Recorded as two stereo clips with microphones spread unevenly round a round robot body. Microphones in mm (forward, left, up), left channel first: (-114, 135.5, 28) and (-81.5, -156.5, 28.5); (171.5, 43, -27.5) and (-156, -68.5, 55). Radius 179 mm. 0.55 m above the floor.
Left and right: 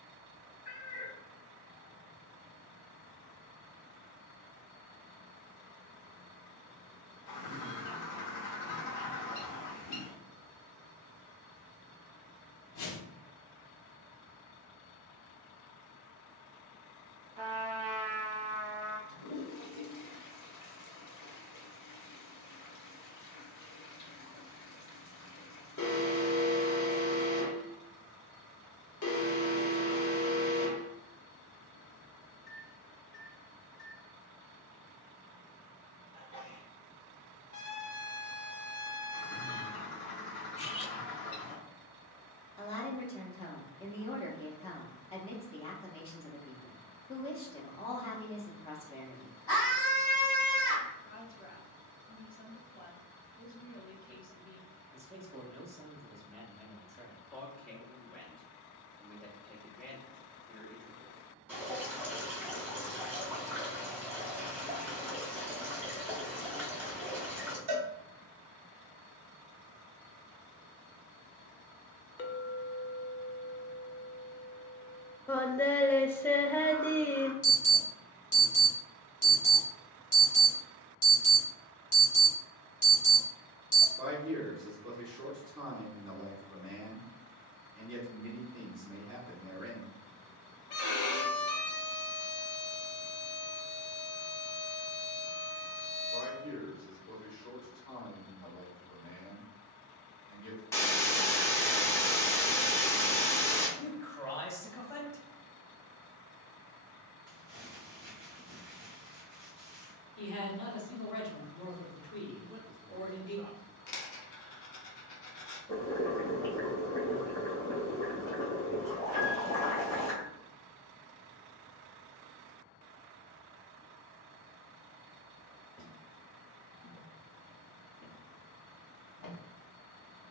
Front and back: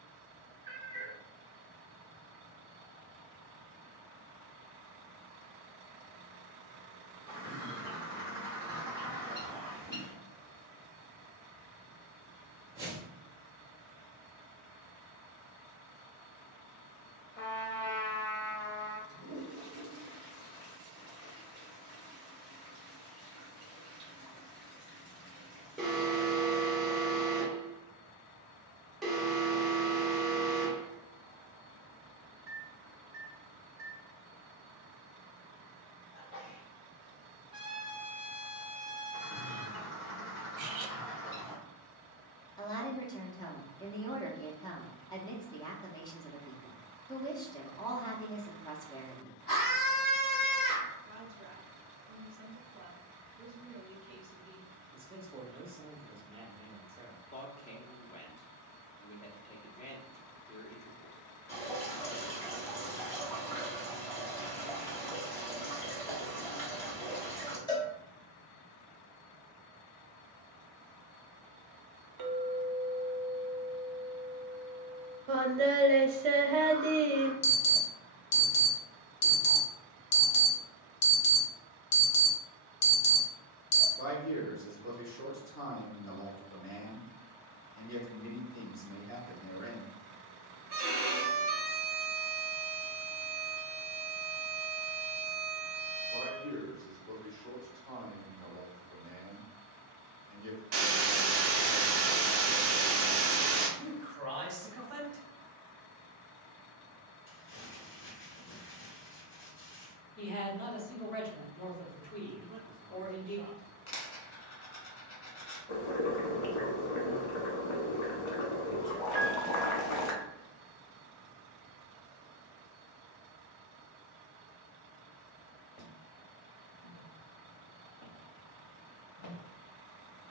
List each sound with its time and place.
0.7 s a cat meowing: 95° left, 1.4 m
7.3 s a bird: 90° left, 1.5 m
12.8 s a whoosh: 110° left, 0.7 m
17.4 s a trumpet: 45° right, 0.6 m
19.1 s a toilet flushing: 115° left, 1.2 m
25.8 s an alarm: 95° left, 0.8 m
32.5 s a microwave: 175° right, 0.9 m
36.1 s a sneeze: 50° left, 2.0 m
37.5 s a trumpet: 125° left, 0.9 m
39.1 s a bird: 75° left, 1.4 m
40.6 s cutlery clinking: 165° left, 0.7 m
42.6 s a woman speaking: 50° left, 0.6 m
49.5 s a scream: 25° left, 1.7 m
51.0 s a woman speaking: 140° left, 1.0 m
54.9 s a man speaking: 75° right, 0.6 m
57.3 s a man speaking: 10° left, 0.7 m
61.5 s dripping: 10° right, 1.2 m
67.7 s a cowbell: 55° right, 0.5 m
72.2 s a clink: 150° left, 0.6 m
75.3 s singing: straight behind, 0.6 m
77.4 s an alarm: 30° left, 0.9 m
84.0 s a man speaking: 10° right, 1.5 m
90.7 s a violin: 130° left, 1.0 m
96.1 s a man speaking: 85° left, 1.9 m
100.7 s a hiss: 165° left, 0.7 m
103.8 s a man speaking: 170° left, 1.0 m
107.3 s crumpling: 25° right, 0.8 m
110.2 s a man speaking: 75° left, 1.2 m
112.4 s a man speaking: 75° right, 0.9 m
113.9 s a dropped coin: 75° left, 0.9 m
115.7 s boiling: 15° left, 0.8 m
119.1 s a piano: 25° left, 1.2 m
125.8 s footsteps: straight ahead, 1.7 m; by 129.4 s 75° left, 1.6 m